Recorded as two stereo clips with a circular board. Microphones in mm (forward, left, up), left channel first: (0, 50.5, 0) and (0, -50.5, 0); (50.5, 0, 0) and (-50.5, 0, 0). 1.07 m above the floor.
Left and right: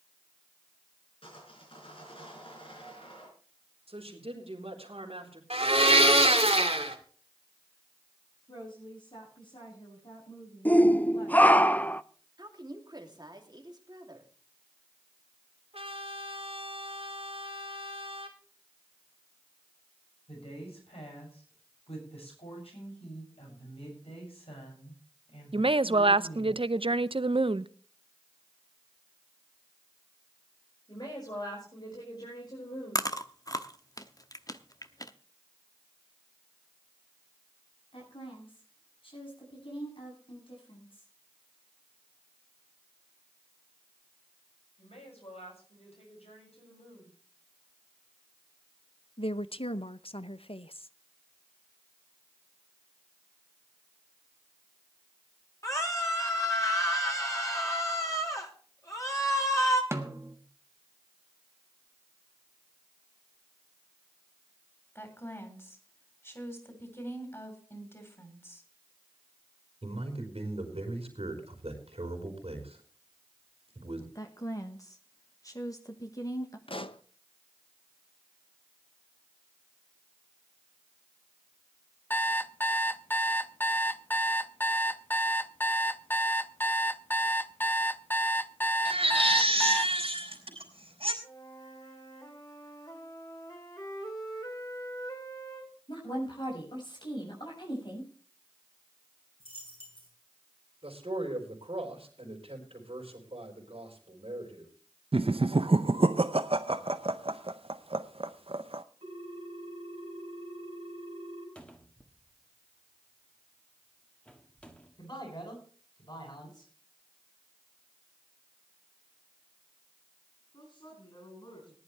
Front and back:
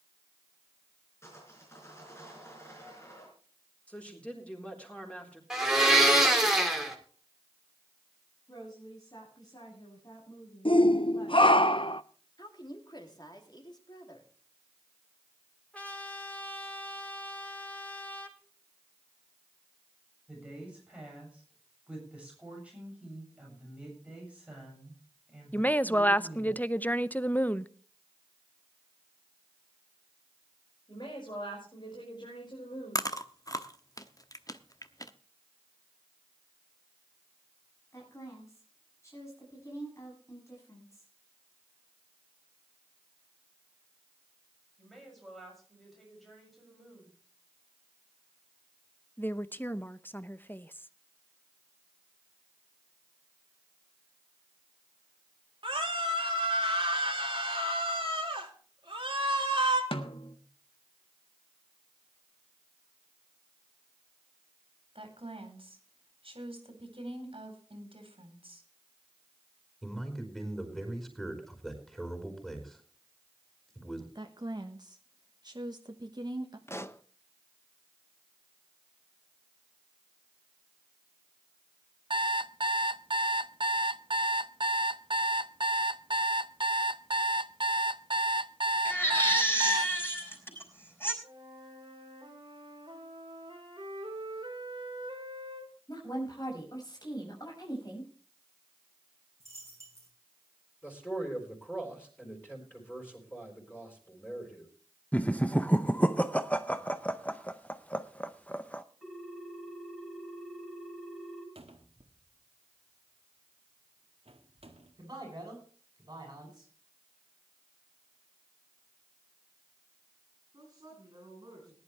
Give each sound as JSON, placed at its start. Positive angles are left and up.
{"t": 1.2, "sound": "sawing", "azimuth_deg": 65, "distance_m": 4.0}
{"t": 3.9, "sound": "a woman speaking", "azimuth_deg": -75, "distance_m": 3.5}
{"t": 5.5, "sound": "a blender", "azimuth_deg": -95, "distance_m": 2.5}
{"t": 8.5, "sound": "a woman speaking", "azimuth_deg": 55, "distance_m": 8.0}
{"t": 10.7, "sound": "a shout", "azimuth_deg": 20, "distance_m": 0.6}
{"t": 12.4, "sound": "a woman speaking", "azimuth_deg": -45, "distance_m": 3.0}
{"t": 15.7, "sound": "a trumpet", "azimuth_deg": -75, "distance_m": 3.5}
{"t": 20.3, "sound": "a woman speaking", "azimuth_deg": 105, "distance_m": 7.0}
{"t": 25.5, "sound": "a woman speaking", "azimuth_deg": -70, "distance_m": 0.6}
{"t": 30.9, "sound": "a woman speaking", "azimuth_deg": 45, "distance_m": 5.5}
{"t": 33.0, "sound": "chewing", "azimuth_deg": 45, "distance_m": 0.8}
{"t": 37.9, "sound": "a woman speaking", "azimuth_deg": 60, "distance_m": 7.5}
{"t": 44.8, "sound": "a woman speaking", "azimuth_deg": 90, "distance_m": 6.5}
{"t": 49.2, "sound": "a woman speaking", "azimuth_deg": 70, "distance_m": 0.6}
{"t": 55.6, "sound": "a scream", "azimuth_deg": 145, "distance_m": 3.0}
{"t": 59.9, "sound": "a snare drum", "azimuth_deg": -25, "distance_m": 1.5}
{"t": 65.0, "sound": "a woman speaking", "azimuth_deg": 155, "distance_m": 4.0}
{"t": 69.8, "sound": "a man speaking", "azimuth_deg": -85, "distance_m": 4.5}
{"t": 74.2, "sound": "a woman speaking", "azimuth_deg": 140, "distance_m": 1.2}
{"t": 76.7, "sound": "a pop", "azimuth_deg": 65, "distance_m": 0.7}
{"t": 82.1, "sound": "an alarm clock", "azimuth_deg": 160, "distance_m": 0.6}
{"t": 88.8, "sound": "a baby crying", "azimuth_deg": -70, "distance_m": 4.5}
{"t": 91.2, "sound": "a flute", "azimuth_deg": 140, "distance_m": 3.5}
{"t": 95.9, "sound": "a woman speaking", "azimuth_deg": 50, "distance_m": 6.0}
{"t": 99.4, "sound": "a dropped coin", "azimuth_deg": 120, "distance_m": 5.0}
{"t": 100.8, "sound": "a man speaking", "azimuth_deg": -70, "distance_m": 4.0}
{"t": 105.1, "sound": "laughter", "azimuth_deg": -75, "distance_m": 0.7}
{"t": 109.0, "sound": "a ringtone", "azimuth_deg": -90, "distance_m": 4.0}
{"t": 111.5, "sound": "a cupboard door", "azimuth_deg": 170, "distance_m": 1.7}
{"t": 115.0, "sound": "a man speaking", "azimuth_deg": 130, "distance_m": 9.5}
{"t": 120.5, "sound": "a woman speaking", "azimuth_deg": 135, "distance_m": 10.0}